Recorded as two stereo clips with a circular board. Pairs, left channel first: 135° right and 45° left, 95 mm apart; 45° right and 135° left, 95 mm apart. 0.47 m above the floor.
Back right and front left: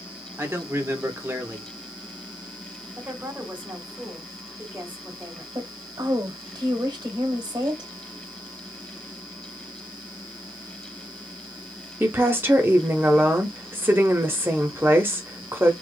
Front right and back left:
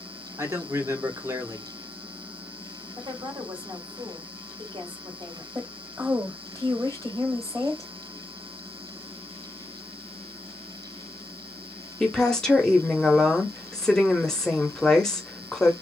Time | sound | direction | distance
0.4 | a man speaking | 95° left | 0.9 m
3.0 | a woman speaking | 115° left | 2 m
5.5 | a woman speaking | 85° left | 1.7 m
12.0 | a woman speaking | 25° left | 0.8 m